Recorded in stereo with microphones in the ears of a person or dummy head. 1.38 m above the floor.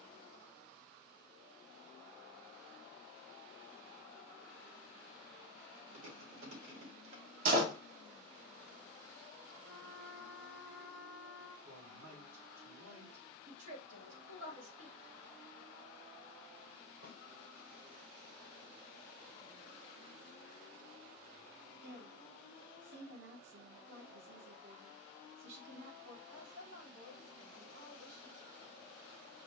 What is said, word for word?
Tripped and pulled off his feet. Hey, seeing the Nazi in flight was easy for you, so she can now quote, "Have fun on board," and all wish you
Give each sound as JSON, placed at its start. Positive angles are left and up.
{"t": 5.9, "sound": "chewing", "side_deg": -85, "distance_m": 3.5}
{"t": 7.5, "sound": "a door slam", "side_deg": -50, "distance_m": 1.2}
{"t": 9.7, "sound": "a trumpet", "side_deg": -80, "distance_m": 3.0}
{"t": 11.7, "sound": "a man speaking", "side_deg": -65, "distance_m": 3.0}
{"t": 13.5, "sound": "a woman speaking", "side_deg": -75, "distance_m": 2.5}
{"t": 17.0, "sound": "a snare drum", "side_deg": -80, "distance_m": 3.0}
{"t": 21.8, "sound": "a woman speaking", "side_deg": -65, "distance_m": 0.9}
{"t": 26.3, "sound": "a woman speaking", "side_deg": -85, "distance_m": 4.0}